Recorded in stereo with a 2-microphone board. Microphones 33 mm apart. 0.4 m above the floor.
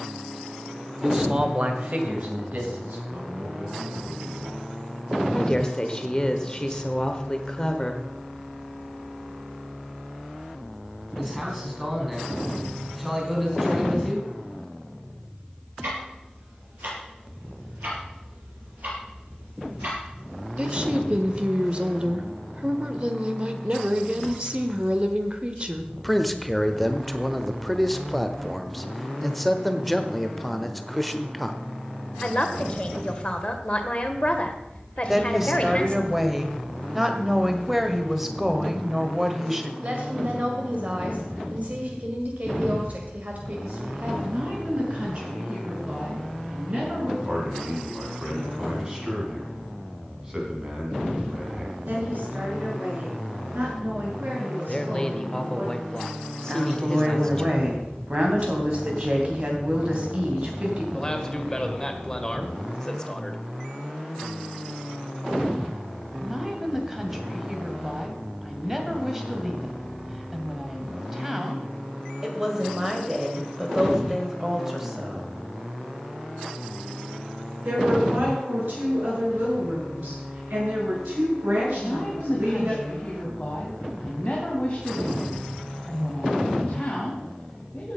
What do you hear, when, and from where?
1.0 s a man speaking: 10° right (ahead or behind), 1.2 m; by 3.0 s 65° right (ahead or behind), 3.5 m
3.1 s a man speaking: 70° right (ahead or behind), 3 m
5.3 s a woman speaking: 20° left (ahead or behind), 1.4 m
11.2 s a man speaking: 5° right (ahead or behind), 3 m
15.8 s ticking: 75° right (ahead or behind), 5.5 m
20.6 s a woman speaking: 35° right (ahead or behind), 1.2 m
25.9 s a man speaking: centre (ahead or behind), 1.0 m
32.2 s a man speaking: 35° left (ahead or behind), 1.5 m
35.1 s a woman speaking: 10° right (ahead or behind), 1.5 m
39.8 s a woman speaking: 55° right (ahead or behind), 1.7 m
44.2 s a woman speaking: 35° right (ahead or behind), 5 m
47.2 s a man speaking: 20° right (ahead or behind), 4 m
51.9 s a woman speaking: 75° right (ahead or behind), 5 m
54.7 s a man speaking: 20° left (ahead or behind), 1.1 m
56.5 s a woman speaking: 40° right (ahead or behind), 3 m
60.9 s a man speaking: 20° left (ahead or behind), 1.6 m
66.2 s a woman speaking: 10° right (ahead or behind), 2 m
72.2 s a woman speaking: 15° right (ahead or behind), 2 m
77.7 s a woman speaking: 80° right, 6.5 m
81.8 s a woman speaking: 35° left (ahead or behind), 2.5 m